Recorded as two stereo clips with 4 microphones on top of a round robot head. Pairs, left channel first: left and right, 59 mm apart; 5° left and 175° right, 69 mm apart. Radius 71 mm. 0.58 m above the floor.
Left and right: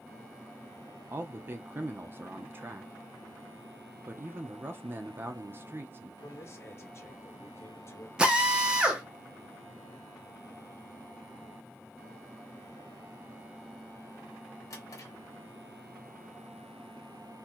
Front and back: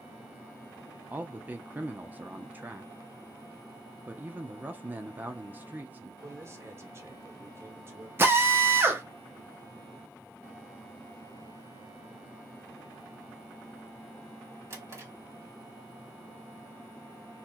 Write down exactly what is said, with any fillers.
All the big criminals are on the track, but even the rough men about in the streets. From this antechamber, we came into a...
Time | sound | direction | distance
1.1 | a man speaking | 120° right | 0.8 m
6.2 | a man speaking | 135° left | 1.5 m
8.2 | a drill | 155° right | 1.2 m
14.7 | a drawer | 135° left | 1.4 m